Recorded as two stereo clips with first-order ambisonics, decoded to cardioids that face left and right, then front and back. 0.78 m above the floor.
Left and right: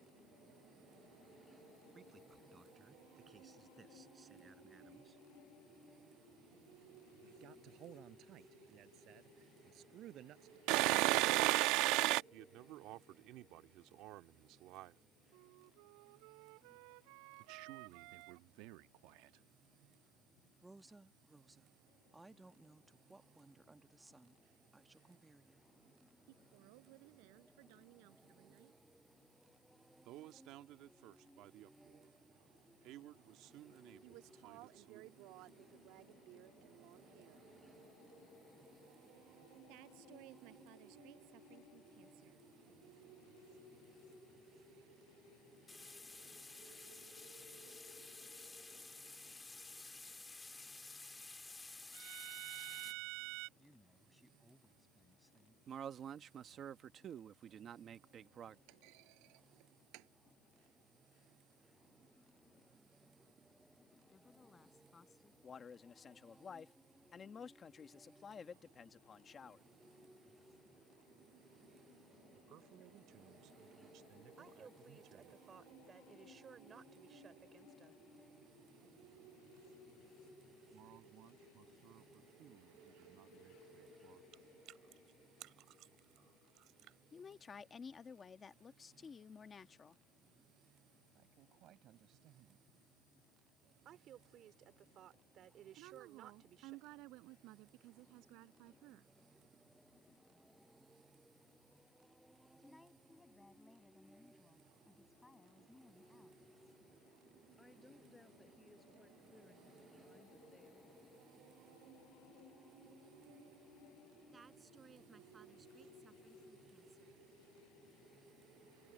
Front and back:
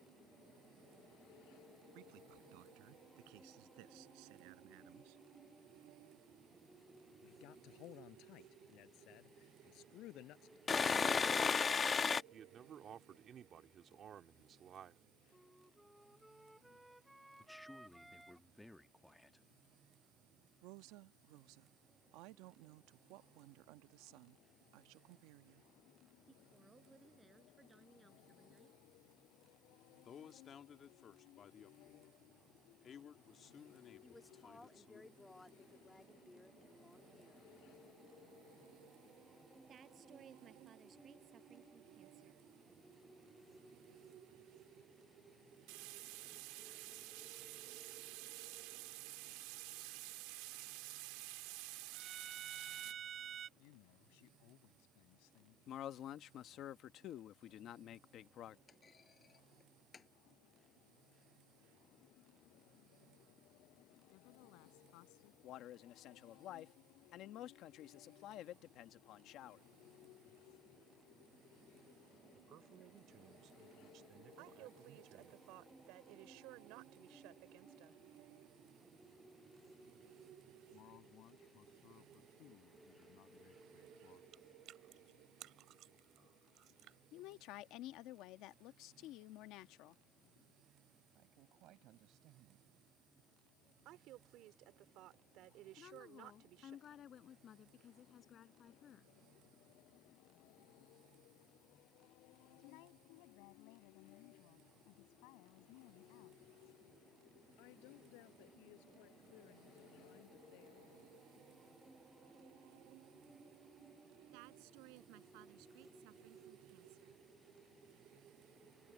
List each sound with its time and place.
1.9 s a man speaking: 160° right; by 5.2 s 165° right
7.2 s a man speaking: 40° right
10.7 s sawing: 70° right
12.3 s a man speaking: 120° right
15.3 s a flute: 90° right
17.4 s a man speaking: 85° right
20.6 s a woman speaking: 175° right
26.3 s a woman speaking: 95° right
30.1 s a man speaking: 55° right
34.0 s a woman speaking: 80° right
39.7 s a woman speaking: 115° right
45.7 s frying: 170° left
51.9 s a violin: 115° right
53.6 s a man speaking: 5° left
55.7 s a man speaking: 35° right
58.7 s a clunk: 70° right
64.1 s a woman speaking: 15° left
65.4 s a man speaking: 30° left
72.3 s a man speaking: 130° right
74.4 s a woman speaking: 160° right
80.7 s a man speaking: 45° right
84.3 s chewing: 130° right
87.1 s a woman speaking: 25° left
91.2 s a man speaking: 140° right
93.8 s a woman speaking: 140° right
95.8 s a woman speaking: 55° right
102.6 s a woman speaking: 10° left
107.6 s a woman speaking: 5° left
114.3 s a woman speaking: 165° right